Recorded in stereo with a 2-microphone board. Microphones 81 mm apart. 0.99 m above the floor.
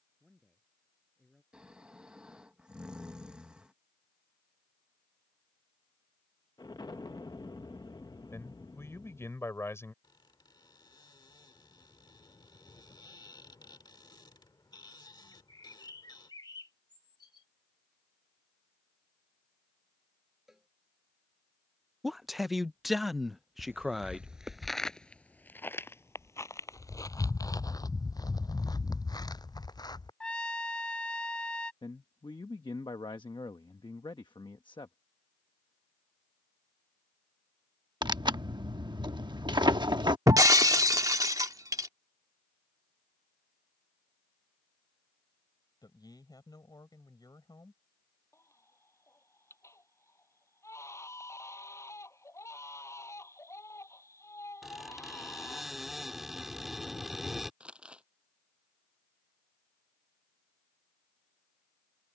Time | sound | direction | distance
0.2 | a man speaking | 10° left (ahead or behind) | ?
1.5 | snoring | 10° right (ahead or behind) | ?
6.6 | an explosion | 60° left (ahead or behind) | ?
8.3 | a man speaking | 35° left (ahead or behind) | ?
10.0 | a squeak | 65° left (ahead or behind) | ?
15.3 | a bird | 60° left (ahead or behind) | ?
20.5 | a cowbell | 5° right (ahead or behind) | ?
22.0 | a man speaking | centre (ahead or behind) | ?
23.6 | footsteps | 30° right (ahead or behind) | ?
30.2 | a trumpet | 10° left (ahead or behind) | ?
31.8 | a man speaking | 75° left (ahead or behind) | ?
38.0 | tearing paper | 70° right (ahead or behind) | ?
40.3 | breaking glass | 45° right (ahead or behind) | ?
45.8 | a man speaking | 60° left (ahead or behind) | ?
48.3 | a baby crying | 35° left (ahead or behind) | ?
54.6 | a squeak | centre (ahead or behind) | ?
57.6 | crumpling | 15° right (ahead or behind) | ?